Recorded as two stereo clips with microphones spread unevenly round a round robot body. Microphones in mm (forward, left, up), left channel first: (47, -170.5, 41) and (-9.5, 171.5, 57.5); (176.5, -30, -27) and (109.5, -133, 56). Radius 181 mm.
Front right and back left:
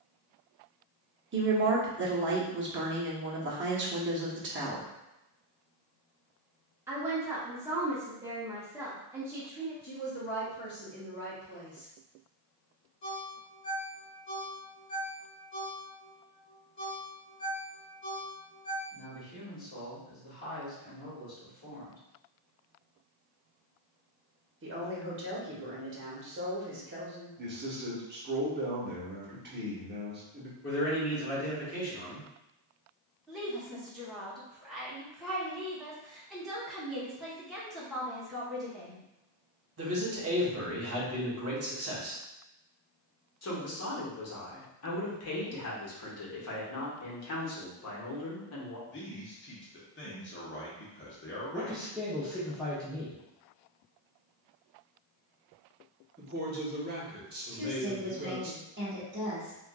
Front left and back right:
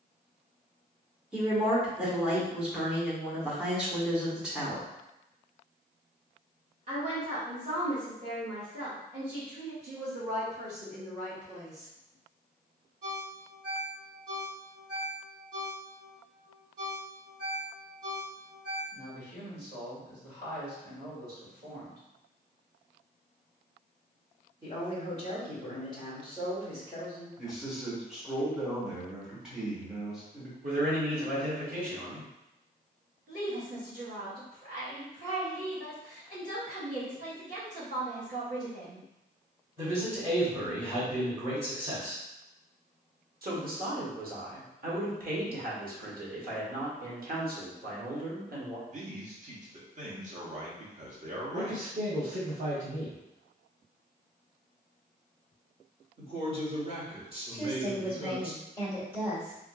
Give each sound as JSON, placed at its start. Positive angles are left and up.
{"t": 1.3, "sound": "a woman speaking", "azimuth_deg": 75, "distance_m": 0.9}
{"t": 6.9, "sound": "a woman speaking", "azimuth_deg": 180, "distance_m": 0.7}
{"t": 9.8, "sound": "a woman speaking", "azimuth_deg": -100, "distance_m": 1.0}
{"t": 13.0, "sound": "a ringtone", "azimuth_deg": -135, "distance_m": 1.5}
{"t": 18.9, "sound": "a man speaking", "azimuth_deg": -130, "distance_m": 1.8}
{"t": 24.6, "sound": "a woman speaking", "azimuth_deg": 140, "distance_m": 1.1}
{"t": 27.4, "sound": "a man speaking", "azimuth_deg": 60, "distance_m": 1.1}
{"t": 30.6, "sound": "a man speaking", "azimuth_deg": -95, "distance_m": 1.6}
{"t": 33.3, "sound": "a woman speaking", "azimuth_deg": -165, "distance_m": 1.0}
{"t": 39.8, "sound": "a man speaking", "azimuth_deg": 130, "distance_m": 1.2}
{"t": 43.4, "sound": "a woman speaking", "azimuth_deg": -100, "distance_m": 1.1}
{"t": 48.9, "sound": "a man speaking", "azimuth_deg": -75, "distance_m": 1.0}
{"t": 51.5, "sound": "a man speaking", "azimuth_deg": -160, "distance_m": 0.7}
{"t": 56.2, "sound": "a man speaking", "azimuth_deg": 150, "distance_m": 1.1}
{"t": 57.5, "sound": "a woman speaking", "azimuth_deg": 90, "distance_m": 1.4}